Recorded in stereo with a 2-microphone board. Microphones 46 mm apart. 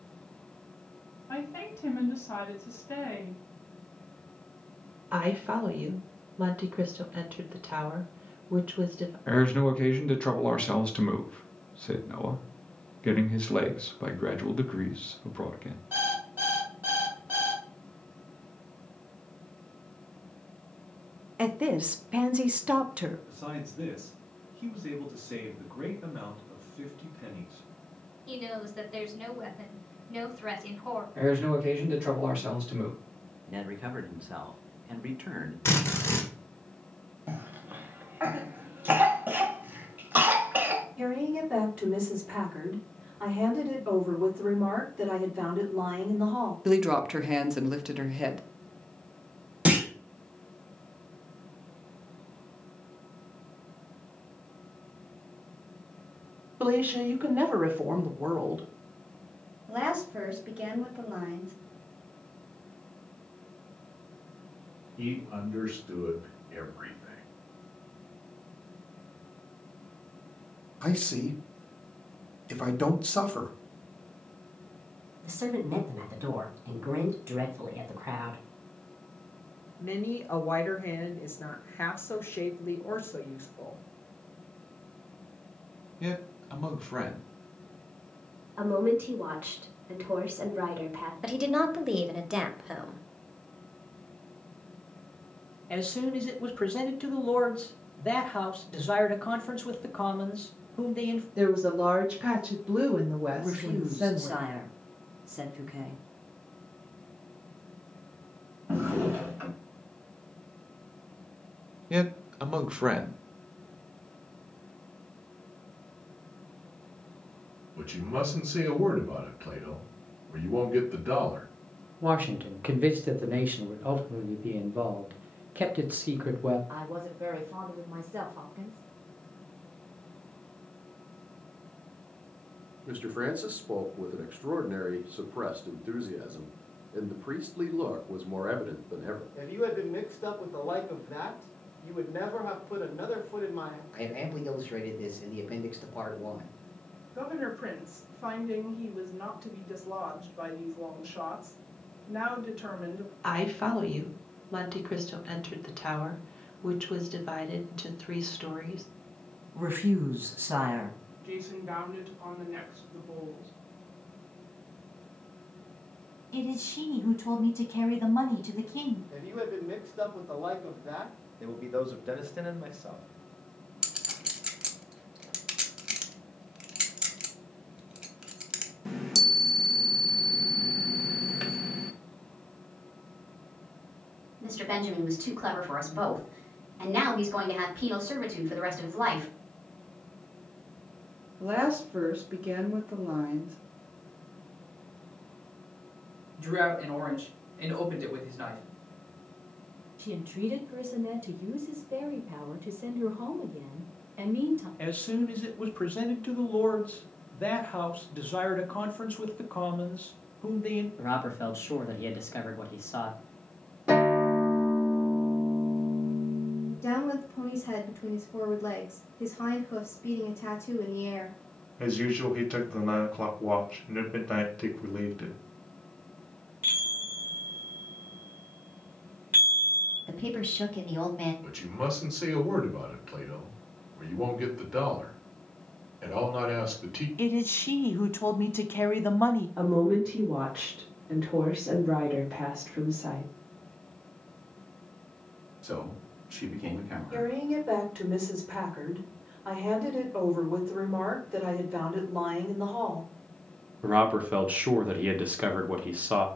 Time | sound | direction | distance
1.3 | a woman speaking | 60° left (ahead or behind) | 1.2 m
5.1 | a woman speaking | 35° right (ahead or behind) | 0.6 m
9.3 | a man speaking | 25° left (ahead or behind) | 0.7 m
15.9 | an alarm clock | 40° right (ahead or behind) | 1.9 m
21.4 | a woman speaking | 25° right (ahead or behind) | 0.5 m
23.3 | a man speaking | 5° right (ahead or behind) | 1.2 m
28.3 | a woman speaking | 5° right (ahead or behind) | 1.0 m
31.1 | a man speaking | 25° right (ahead or behind) | 1.9 m
33.5 | a man speaking | 25° right (ahead or behind) | 0.7 m
35.6 | a drill | 65° left (ahead or behind) | 1.1 m
37.3 | a cough | 40° right (ahead or behind) | 0.6 m
41.0 | a woman speaking | 30° right (ahead or behind) | 2.5 m
46.6 | a woman speaking | 10° right (ahead or behind) | 0.5 m
49.6 | a clunk | 30° right (ahead or behind) | 0.8 m
56.6 | a woman speaking | 35° right (ahead or behind) | 0.8 m
59.7 | a woman speaking | 25° right (ahead or behind) | 1.4 m
65.0 | a man speaking | 30° right (ahead or behind) | 1.6 m
70.8 | a man speaking | 20° left (ahead or behind) | 0.8 m
75.2 | a woman speaking | 55° right (ahead or behind) | 1.6 m
79.8 | a woman speaking | 50° left (ahead or behind) | 0.8 m
86.0 | a man speaking | 15° left (ahead or behind) | 1.1 m
88.6 | a woman speaking | 40° right (ahead or behind) | 1.6 m
91.2 | a woman speaking | 15° right (ahead or behind) | 0.7 m
95.7 | a man speaking | 25° left (ahead or behind) | 1.0 m
101.4 | a woman speaking | 20° right (ahead or behind) | 0.7 m
103.4 | a woman speaking | 15° right (ahead or behind) | 0.7 m
108.7 | a drawer | 45° right (ahead or behind) | 2 m
111.9 | a man speaking | 20° right (ahead or behind) | 0.6 m
117.8 | a man speaking | 50° right (ahead or behind) | 2 m
122.0 | a man speaking | 35° right (ahead or behind) | 0.7 m
126.7 | a woman speaking | 55° right (ahead or behind) | 0.8 m
132.9 | a man speaking | 30° right (ahead or behind) | 0.7 m
139.3 | a man speaking | 50° left (ahead or behind) | 1.3 m
143.9 | a man speaking | 30° left (ahead or behind) | 1.0 m
147.2 | a woman speaking | 10° right (ahead or behind) | 2 m
153.2 | a woman speaking | 15° left (ahead or behind) | 1.0 m
159.6 | a woman speaking | 50° right (ahead or behind) | 0.9 m
161.2 | a woman speaking | 25° right (ahead or behind) | 1.8 m
166.3 | a man speaking | 70° left (ahead or behind) | 1.4 m
169.1 | a man speaking | 30° right (ahead or behind) | 2 m
171.4 | a man speaking | 15° right (ahead or behind) | 0.9 m
173.8 | a clink | 20° right (ahead or behind) | 0.8 m
178.8 | a chime | centre (ahead or behind) | 0.6 m
184.4 | a woman speaking | 45° right (ahead or behind) | 2.5 m
191.4 | a woman speaking | 25° right (ahead or behind) | 0.7 m
196.4 | a man speaking | 30° right (ahead or behind) | 3 m
200.0 | a woman speaking | 50° right (ahead or behind) | 1.1 m
204.8 | a man speaking | 30° left (ahead or behind) | 0.7 m
211.0 | a man speaking | 70° left (ahead or behind) | 1.0 m
213.9 | a guitar | 30° right (ahead or behind) | 2 m
216.8 | a woman speaking | 65° left (ahead or behind) | 0.9 m
221.8 | a man speaking | 20° left (ahead or behind) | 1.0 m
226.6 | a chime | 45° right (ahead or behind) | 1.6 m
230.1 | a woman speaking | 30° left (ahead or behind) | 1.3 m
231.4 | a man speaking | 10° right (ahead or behind) | 1.7 m
237.2 | a man speaking | 50° left (ahead or behind) | 0.5 m
239.6 | a woman speaking | 15° right (ahead or behind) | 1.4 m
245.6 | a man speaking | 15° right (ahead or behind) | 1.6 m
247.1 | a woman speaking | 25° right (ahead or behind) | 2.5 m
253.8 | a man speaking | 30° right (ahead or behind) | 0.7 m